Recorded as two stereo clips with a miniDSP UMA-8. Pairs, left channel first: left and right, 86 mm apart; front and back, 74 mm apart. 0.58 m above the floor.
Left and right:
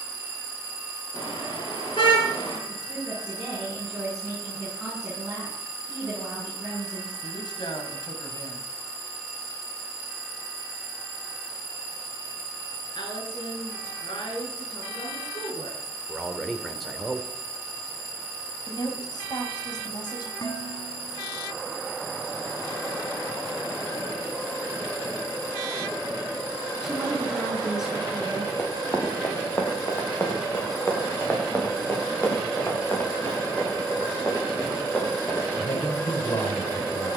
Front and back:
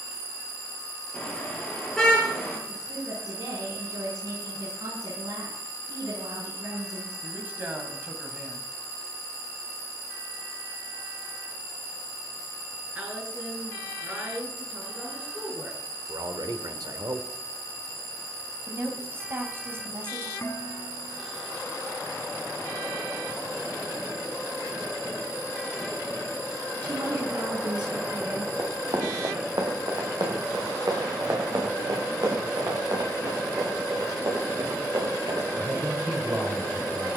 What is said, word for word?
The spook of today enjoys making his haunted laugh, even while he grumbles. He reached down and took her hand. Allison tried to talk about his schoolwork. We're already friends, I hope. The note dispatched was the message.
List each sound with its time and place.
1.1 s a car horn: 80° left, 7.5 m; by 2.6 s 85° left, 6 m
2.7 s a woman speaking: 170° right, 7 m
7.2 s a man speaking: 120° left, 3.5 m
12.9 s a woman speaking: 110° left, 6.5 m
16.1 s a man speaking: straight behind, 1.8 m
18.7 s a woman speaking: 125° left, 3.5 m
20.4 s dishes clattering: 50° left, 3 m
26.8 s a woman speaking: 175° right, 7 m
28.6 s running footsteps: 150° left, 3.5 m; by 35.5 s 155° left, 10 m
35.6 s a man speaking: 120° left, 2.5 m